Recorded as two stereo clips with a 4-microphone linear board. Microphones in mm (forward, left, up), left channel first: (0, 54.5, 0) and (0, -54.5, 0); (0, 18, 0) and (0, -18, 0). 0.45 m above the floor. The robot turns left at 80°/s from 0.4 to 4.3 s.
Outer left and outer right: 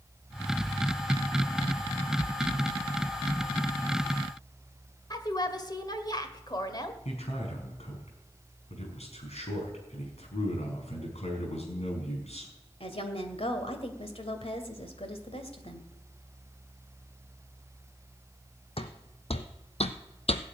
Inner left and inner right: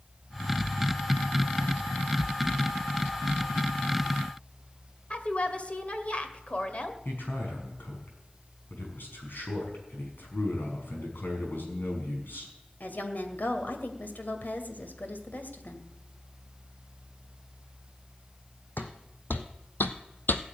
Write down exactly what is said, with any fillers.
Have you ever seen a yak, Cornell? He tried on a coat, but it was too short, and he threw it off and declared it was no use. As young men go, I think Mister Lopez is as good as the best of them.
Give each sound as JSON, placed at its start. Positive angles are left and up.
{"t": 5.1, "sound": "a woman speaking", "side_deg": 40, "distance_m": 1.7}
{"t": 7.0, "sound": "a man speaking", "side_deg": 75, "distance_m": 5.0}
{"t": 12.8, "sound": "a woman speaking", "side_deg": 60, "distance_m": 2.0}
{"t": 18.8, "sound": "footsteps", "side_deg": 60, "distance_m": 1.6}